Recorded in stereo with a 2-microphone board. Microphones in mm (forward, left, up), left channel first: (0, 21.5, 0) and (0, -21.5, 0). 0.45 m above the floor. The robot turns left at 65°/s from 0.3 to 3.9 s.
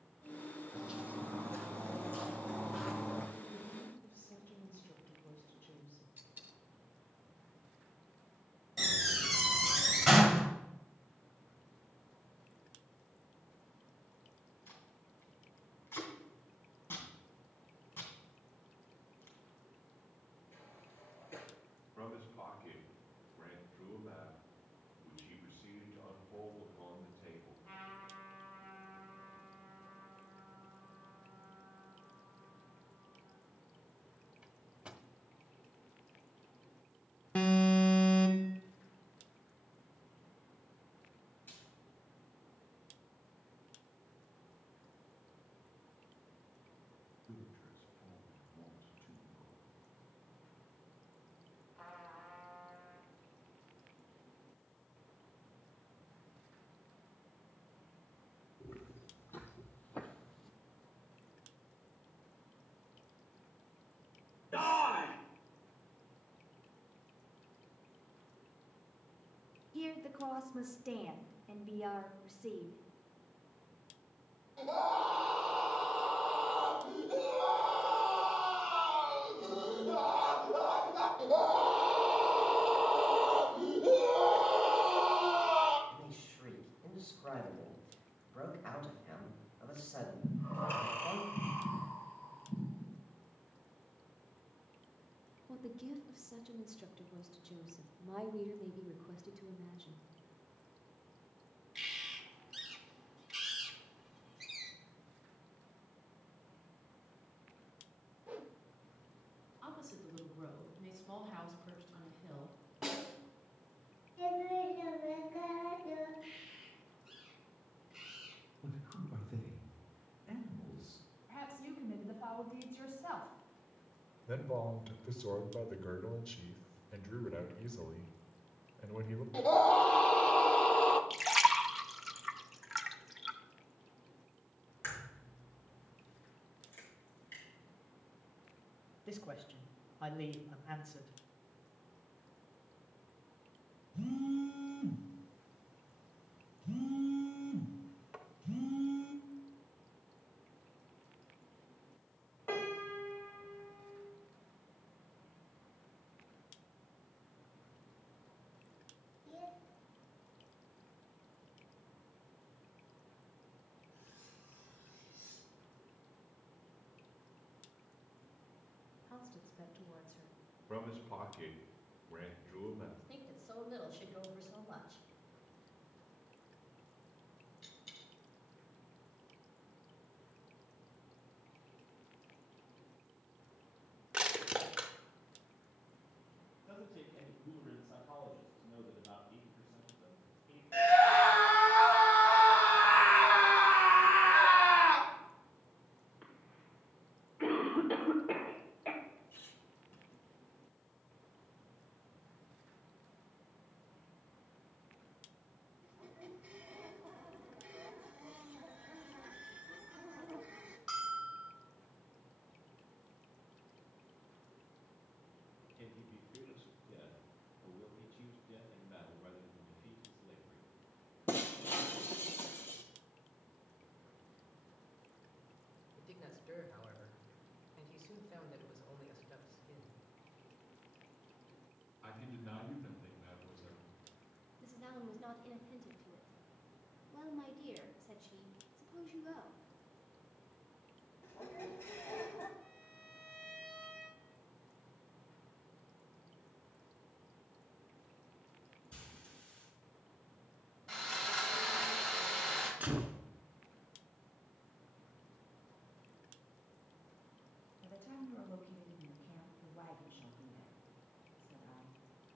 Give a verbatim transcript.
If such an instructor was to choose. From his pocket Grant drew a map, which he proceeded to unfold upon the table. Villagers formed multitudinal. Here the cross must stand and be our received. And a shriek, indescribable, broke out of him of a sudden. What the gift of such an instructor was to Joseph, my reader may be requested to imagine. Opposite the little grove, in a small house perched on a hill, But who are they? Animals. Perhaps you committed the foul deeds yourself. Then Baal took the sword by the girdle and sheath, and drew it out easily. And when he looked This question I leave unanswered. Constance bent towards her. From his pocket, Grant drew a map. Think that so little should go for so much. Doesn't take any Ullerin psychologist to know that about eighty percent of them came from Can he be fearless of death, or will he choose death in battle rather than defeat in slavery? It did not stir, however, and he soon found that it was only a stuffed skin. I can deny you nothing, mademoiselle. Miss Vallon was not inattentive to it. Well, my dear, said she, suppose you go. By the time you are located in your camp, your wagon shall be there, said I.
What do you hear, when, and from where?
0.7 s footsteps: 10° right (ahead or behind), 0.8 m; by 3.2 s 20° left (ahead or behind), 1.9 m
3.4 s a woman speaking: 145° left, 2 m; by 6.1 s 110° left, 2 m
6.2 s a dropped coin: 50° right (ahead or behind), 0.9 m
8.8 s a door slam: centre (ahead or behind), 2 m
14.7 s tape being pulled: 75° left (ahead or behind), 3 m
20.5 s a sliding door: 85° left, 4 m
21.9 s a man speaking: 60° left (ahead or behind), 5 m
27.6 s a trumpet: 45° left (ahead or behind), 4.5 m
34.4 s a microwave: 25° right (ahead or behind), 1.2 m
37.4 s an alarm: 30° left (ahead or behind), 0.7 m
41.5 s a splash: 50° left (ahead or behind), 2.5 m
47.3 s a man speaking: 55° left (ahead or behind), 2.5 m
51.8 s a trumpet: 15° left (ahead or behind), 1.9 m
58.6 s footsteps: 75° left (ahead or behind), 1.6 m; by 60.5 s 5° left (ahead or behind), 0.9 m
64.5 s a shout: 45° left (ahead or behind), 1.6 m
69.7 s a woman speaking: 10° right (ahead or behind), 0.9 m
74.6 s a scream: 5° right (ahead or behind), 2.5 m
81.2 s a scream: 10° right (ahead or behind), 1.5 m
85.9 s a man speaking: 25° left (ahead or behind), 2.5 m
90.2 s breathing: 65° left (ahead or behind), 2.5 m
95.5 s a woman speaking: 15° right (ahead or behind), 0.8 m
101.8 s a bird: 10° right (ahead or behind), 1.0 m
108.3 s a whoosh: 40° right (ahead or behind), 0.6 m
109.6 s a woman speaking: centre (ahead or behind), 3.5 m
112.8 s a snare drum: 10° right (ahead or behind), 2.5 m
114.2 s singing: 40° left (ahead or behind), 3.5 m
116.2 s a bird: 10° right (ahead or behind), 3.5 m
118.6 s a man speaking: centre (ahead or behind), 1.5 m
121.3 s a woman speaking: 70° left (ahead or behind), 3 m
124.3 s a man speaking: 20° left (ahead or behind), 1.2 m
129.3 s a scream: 25° left (ahead or behind), 0.8 m
131.1 s a splash: 5° right (ahead or behind), 0.6 m
134.8 s a crack: 65° left (ahead or behind), 2.5 m
139.1 s a man speaking: 5° left (ahead or behind), 1.0 m
143.9 s a phone buzzing: 35° right (ahead or behind), 1.7 m
148.1 s tapping: 25° right (ahead or behind), 0.7 m
152.5 s a piano: 60° left (ahead or behind), 2.5 m
159.2 s a child speaking: 5° left (ahead or behind), 0.9 m
163.9 s cutlery clinking: 70° left (ahead or behind), 5.5 m
169.1 s a woman speaking: 35° left (ahead or behind), 1.6 m
170.7 s a man speaking: 10° left (ahead or behind), 1.1 m
173.0 s a woman speaking: centre (ahead or behind), 2.5 m
177.6 s a dropped coin: centre (ahead or behind), 1.7 m
184.1 s crushing: 25° right (ahead or behind), 0.8 m
186.7 s a man speaking: 30° left (ahead or behind), 2.5 m
190.7 s a scream: 65° left (ahead or behind), 2.5 m
196.2 s a cough: 30° left (ahead or behind), 1.6 m
199.3 s a squeak: 60° left (ahead or behind), 0.7 m
205.8 s a squeak: 30° right (ahead or behind), 0.6 m
210.9 s a bell: 10° right (ahead or behind), 3 m
215.6 s a man speaking: 40° left (ahead or behind), 2.5 m
221.3 s breaking glass: 60° left (ahead or behind), 0.8 m
226.0 s a man speaking: 20° left (ahead or behind), 1.5 m
232.0 s a man speaking: 15° left (ahead or behind), 5 m
234.6 s a woman speaking: 5° left (ahead or behind), 0.9 m
241.2 s a squeak: 85° left, 1.1 m
242.6 s a violin: 50° left (ahead or behind), 3 m
248.9 s frying: 25° left (ahead or behind), 2 m
250.9 s sawing: 15° left (ahead or behind), 2.5 m
252.8 s a gunshot: 40° right (ahead or behind), 0.8 m
257.8 s a woman speaking: 50° left (ahead or behind), 2.5 m